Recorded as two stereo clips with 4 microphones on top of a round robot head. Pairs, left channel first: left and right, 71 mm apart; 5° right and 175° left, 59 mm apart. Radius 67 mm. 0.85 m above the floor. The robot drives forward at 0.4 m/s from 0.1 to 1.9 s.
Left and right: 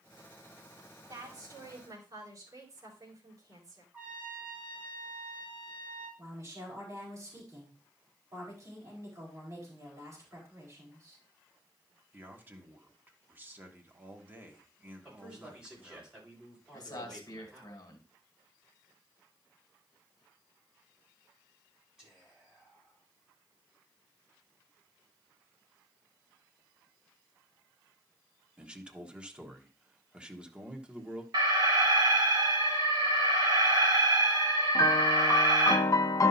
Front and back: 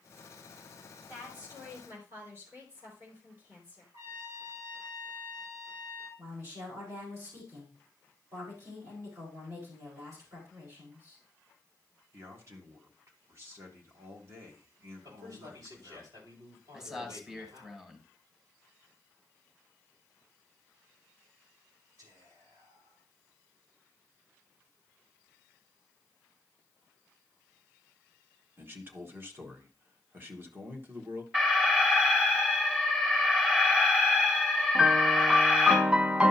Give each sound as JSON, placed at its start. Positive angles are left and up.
{"t": 1.1, "sound": "a woman speaking", "azimuth_deg": -125, "distance_m": 4.0}
{"t": 3.9, "sound": "a trumpet", "azimuth_deg": -155, "distance_m": 5.0}
{"t": 6.2, "sound": "a woman speaking", "azimuth_deg": -135, "distance_m": 4.0}
{"t": 12.1, "sound": "a man speaking", "azimuth_deg": -145, "distance_m": 1.6}
{"t": 15.0, "sound": "a man speaking", "azimuth_deg": -165, "distance_m": 6.0}
{"t": 16.7, "sound": "a man speaking", "azimuth_deg": 100, "distance_m": 1.3}
{"t": 22.0, "sound": "whispering", "azimuth_deg": -170, "distance_m": 7.0}
{"t": 28.6, "sound": "a man speaking", "azimuth_deg": -155, "distance_m": 1.2}
{"t": 31.3, "sound": "an alarm", "azimuth_deg": -110, "distance_m": 4.0}
{"t": 34.8, "sound": "a piano", "azimuth_deg": 110, "distance_m": 0.5}